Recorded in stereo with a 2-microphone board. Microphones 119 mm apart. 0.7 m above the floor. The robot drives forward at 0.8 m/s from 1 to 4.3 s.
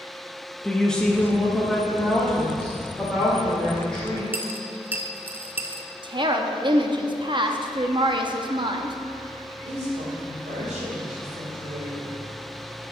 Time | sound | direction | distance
0.6 | a woman speaking | 5° left (ahead or behind) | 0.6 m
4.3 | a dropped coin | 15° right (ahead or behind) | 0.7 m
6.0 | a woman speaking | 40° right (ahead or behind) | 0.7 m
9.7 | a woman speaking | 80° right | 2.5 m